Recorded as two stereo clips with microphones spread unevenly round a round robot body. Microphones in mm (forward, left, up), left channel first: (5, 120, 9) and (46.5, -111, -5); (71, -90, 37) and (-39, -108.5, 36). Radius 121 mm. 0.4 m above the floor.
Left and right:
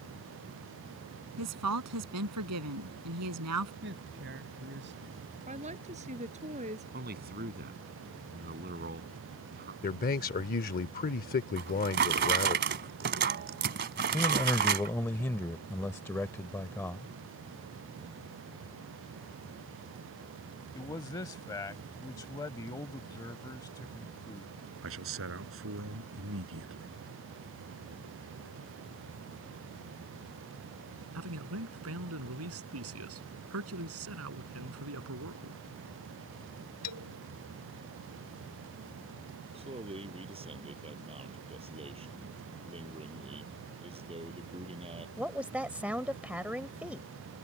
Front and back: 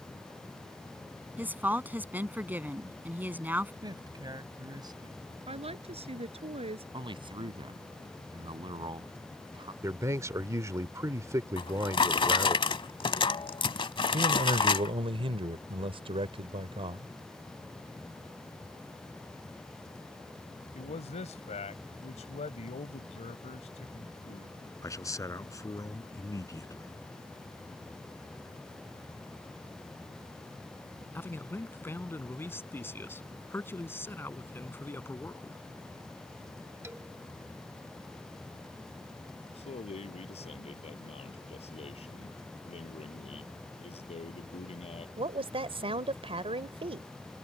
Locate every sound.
1.4 s a woman speaking: 95° right
3.8 s a man speaking: 120° right
5.5 s a woman speaking: 145° right
6.9 s a man speaking: 130° right
9.8 s a man speaking: 135° left
11.6 s a drawer: 35° right
14.1 s a man speaking: straight behind
20.8 s a man speaking: 25° left
24.8 s a man speaking: 50° right
31.1 s a man speaking: 60° right
36.8 s a man speaking: 115° left
39.5 s a man speaking: 15° right
45.2 s a woman speaking: 165° right